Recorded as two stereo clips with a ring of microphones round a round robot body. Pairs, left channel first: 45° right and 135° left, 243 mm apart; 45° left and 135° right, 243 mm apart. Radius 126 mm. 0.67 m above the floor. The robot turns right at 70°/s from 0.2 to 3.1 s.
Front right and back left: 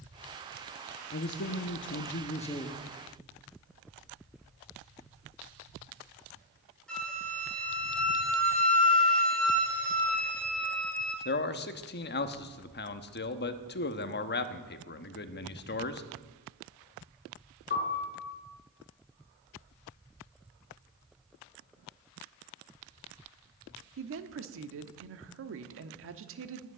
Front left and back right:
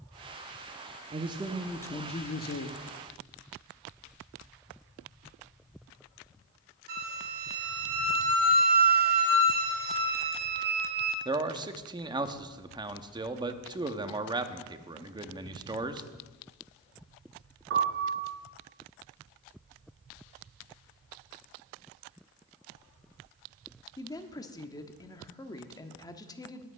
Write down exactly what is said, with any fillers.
I was then only twenty years old. There are sixteen ounces to the pound still, but two of them are wrapping paper in a good many stores. He then proceeded in a hurried and agitated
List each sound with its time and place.
1.1 s a man speaking: 80° right, 0.9 m; by 2.8 s 35° left, 0.9 m
6.9 s a flute: 130° right, 2 m
11.2 s a man speaking: 70° right, 1.0 m
17.7 s a piano: 95° right, 3 m
24.0 s a woman speaking: 120° left, 1.2 m